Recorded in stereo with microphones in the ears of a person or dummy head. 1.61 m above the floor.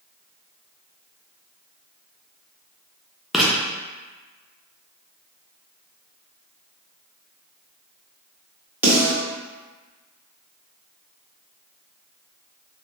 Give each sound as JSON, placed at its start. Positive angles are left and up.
{"t": 3.3, "sound": "writing", "side_deg": 0, "distance_m": 0.6}
{"t": 8.8, "sound": "a snare drum", "side_deg": -5, "distance_m": 1.4}